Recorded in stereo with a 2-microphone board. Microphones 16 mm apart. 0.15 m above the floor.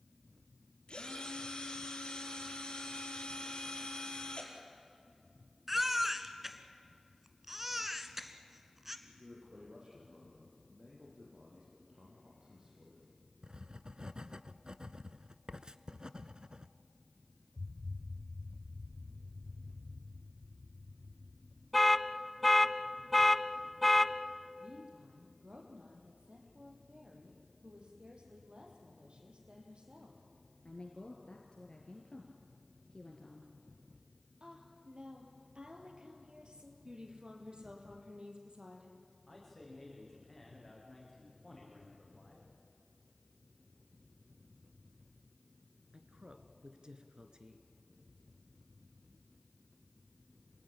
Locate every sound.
0.9 s a drill: 65° left (ahead or behind), 4 m
5.7 s a baby crying: 10° right (ahead or behind), 1.4 m
9.1 s a man speaking: 40° right (ahead or behind), 6.5 m
13.4 s writing: 50° right (ahead or behind), 0.6 m
17.6 s an explosion: 5° left (ahead or behind), 5 m
21.7 s an alarm: 15° left (ahead or behind), 0.7 m
24.6 s a woman speaking: 65° right (ahead or behind), 5.5 m
30.6 s a woman speaking: 55° left (ahead or behind), 2.5 m
34.4 s a woman speaking: 65° right (ahead or behind), 4.5 m
36.9 s a woman speaking: 50° right (ahead or behind), 4.5 m
39.3 s a man speaking: 15° left (ahead or behind), 9 m
45.9 s a woman speaking: 55° right (ahead or behind), 2 m